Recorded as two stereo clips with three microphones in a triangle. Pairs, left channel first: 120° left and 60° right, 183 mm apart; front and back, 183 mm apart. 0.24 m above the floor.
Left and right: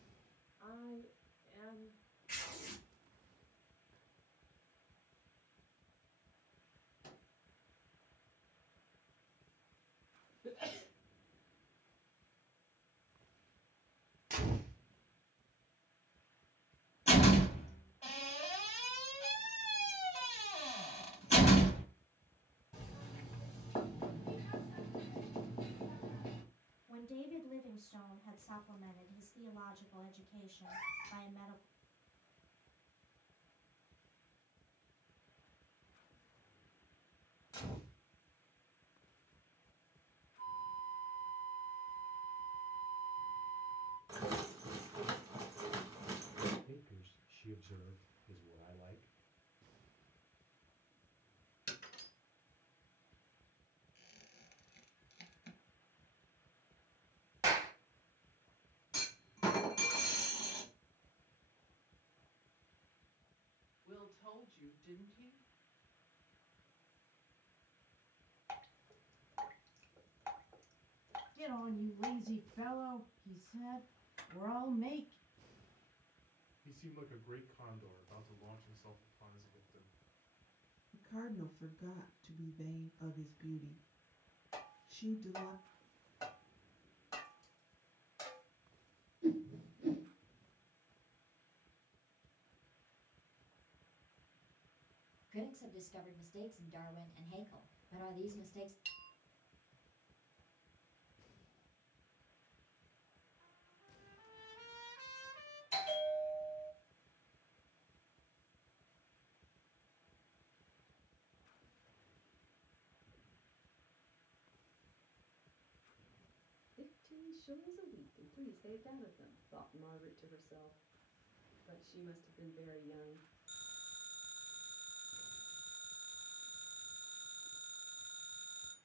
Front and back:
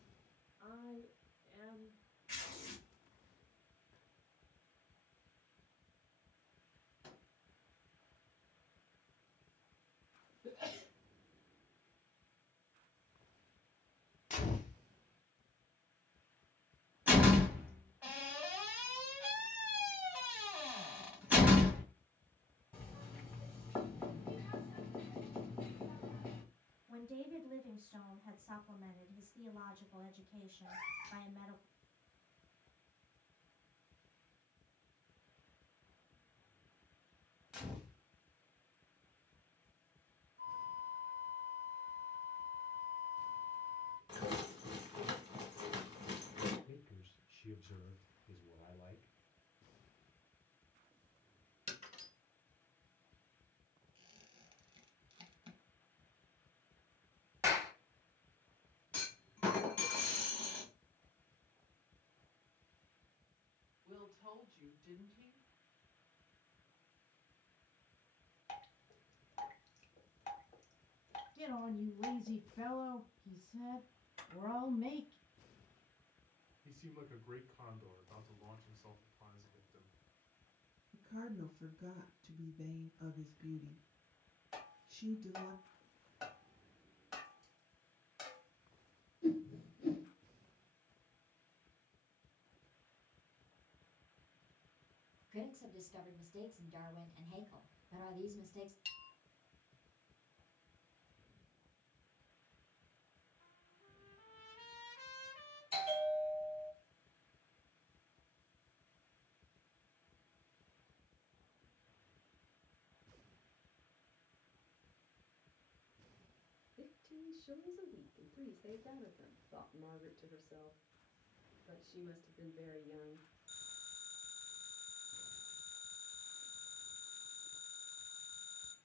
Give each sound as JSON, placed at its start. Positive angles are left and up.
{"t": 0.6, "sound": "a woman speaking", "azimuth_deg": 170, "distance_m": 1.0}
{"t": 2.3, "sound": "tearing paper", "azimuth_deg": 140, "distance_m": 1.5}
{"t": 7.0, "sound": "a microwave", "azimuth_deg": 80, "distance_m": 1.6}
{"t": 10.4, "sound": "a sneeze", "azimuth_deg": -165, "distance_m": 1.1}
{"t": 14.3, "sound": "a gunshot", "azimuth_deg": -35, "distance_m": 0.8}
{"t": 17.1, "sound": "a door slam", "azimuth_deg": 105, "distance_m": 1.3}
{"t": 22.7, "sound": "knocking", "azimuth_deg": 80, "distance_m": 1.8}
{"t": 26.9, "sound": "a woman speaking", "azimuth_deg": 105, "distance_m": 1.5}
{"t": 30.6, "sound": "a cat meowing", "azimuth_deg": 150, "distance_m": 0.9}
{"t": 37.5, "sound": "a gunshot", "azimuth_deg": 100, "distance_m": 1.2}
{"t": 40.4, "sound": "a flute", "azimuth_deg": 155, "distance_m": 0.6}
{"t": 44.1, "sound": "a rattle", "azimuth_deg": -125, "distance_m": 1.4}
{"t": 46.7, "sound": "a man speaking", "azimuth_deg": -35, "distance_m": 1.1}
{"t": 51.7, "sound": "breaking glass", "azimuth_deg": 130, "distance_m": 1.6}
{"t": 54.0, "sound": "a squeak", "azimuth_deg": 125, "distance_m": 0.5}
{"t": 57.4, "sound": "a clap", "azimuth_deg": -120, "distance_m": 0.9}
{"t": 58.9, "sound": "a clunk", "azimuth_deg": 75, "distance_m": 1.3}
{"t": 63.9, "sound": "a woman speaking", "azimuth_deg": 130, "distance_m": 1.9}
{"t": 68.5, "sound": "dripping", "azimuth_deg": 10, "distance_m": 0.8}
{"t": 71.4, "sound": "a woman speaking", "azimuth_deg": 50, "distance_m": 1.4}
{"t": 74.2, "sound": "a camera shutter", "azimuth_deg": 125, "distance_m": 1.5}
{"t": 76.6, "sound": "a man speaking", "azimuth_deg": 110, "distance_m": 1.7}
{"t": 80.9, "sound": "a woman speaking", "azimuth_deg": 155, "distance_m": 1.4}
{"t": 84.5, "sound": "tapping", "azimuth_deg": 95, "distance_m": 1.6}
{"t": 89.2, "sound": "a whoosh", "azimuth_deg": -40, "distance_m": 0.8}
{"t": 95.3, "sound": "a woman speaking", "azimuth_deg": 135, "distance_m": 2.0}
{"t": 98.8, "sound": "a bell", "azimuth_deg": 145, "distance_m": 0.7}
{"t": 103.4, "sound": "a trumpet", "azimuth_deg": -5, "distance_m": 1.2}
{"t": 105.7, "sound": "a bell", "azimuth_deg": 145, "distance_m": 1.3}
{"t": 116.8, "sound": "a woman speaking", "azimuth_deg": 160, "distance_m": 1.0}
{"t": 123.5, "sound": "a phone ringing", "azimuth_deg": -120, "distance_m": 1.4}